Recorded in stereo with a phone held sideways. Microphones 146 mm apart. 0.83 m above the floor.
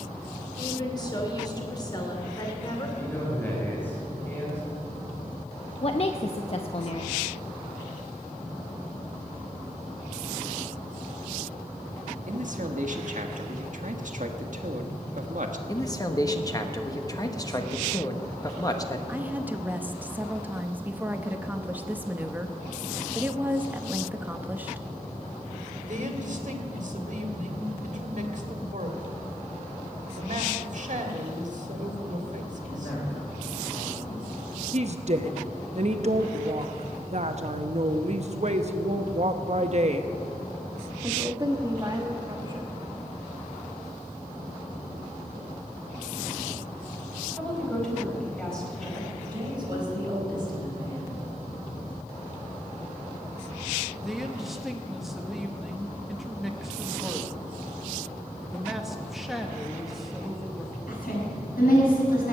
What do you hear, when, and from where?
0.6 s a woman speaking: 30° left (ahead or behind), 2.5 m
3.0 s a man speaking: 15° left (ahead or behind), 4 m
5.8 s a woman speaking: 45° left (ahead or behind), 0.6 m
12.3 s a man speaking: 60° right (ahead or behind), 1.3 m
15.7 s a man speaking: 25° left (ahead or behind), 1.1 m
19.1 s a woman speaking: 10° right (ahead or behind), 0.7 m
25.9 s a man speaking: 60° right (ahead or behind), 1.6 m
32.6 s a man speaking: 45° left (ahead or behind), 5 m
34.7 s a woman speaking: 50° right (ahead or behind), 0.9 m
41.0 s a woman speaking: 20° right (ahead or behind), 1.4 m
47.4 s a woman speaking: 5° left (ahead or behind), 4.5 m
49.3 s a woman speaking: 30° right (ahead or behind), 5.5 m
54.0 s a man speaking: centre (ahead or behind), 1.1 m
60.9 s a woman speaking: 80° left, 6 m